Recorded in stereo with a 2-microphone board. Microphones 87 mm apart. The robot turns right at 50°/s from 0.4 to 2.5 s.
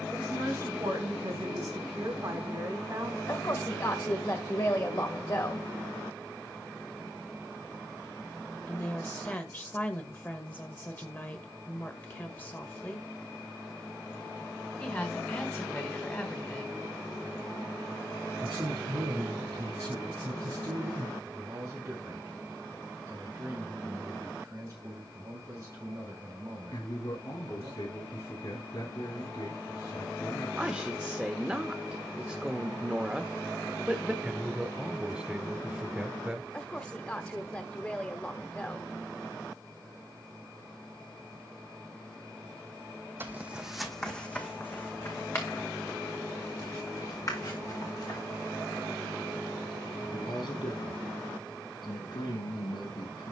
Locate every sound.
0.1 s a woman speaking: 150° right, 3.5 m; by 3.2 s 45° right, 3.5 m
3.3 s a woman speaking: 40° left (ahead or behind), 2 m
8.7 s a woman speaking: 20° left (ahead or behind), 1.3 m
14.8 s a woman speaking: 20° left (ahead or behind), 3 m
18.4 s a man speaking: 60° right (ahead or behind), 5 m
21.2 s a man speaking: 45° right (ahead or behind), 2.5 m
26.7 s a man speaking: 65° left (ahead or behind), 3.5 m
30.6 s a woman speaking: 10° right (ahead or behind), 0.8 m
34.2 s a man speaking: 10° right (ahead or behind), 0.9 m
36.5 s a woman speaking: 15° left (ahead or behind), 1.1 m
43.2 s footsteps: 25° right (ahead or behind), 0.9 m; by 48.2 s 45° left (ahead or behind), 4 m
50.0 s a man speaking: 65° left (ahead or behind), 5 m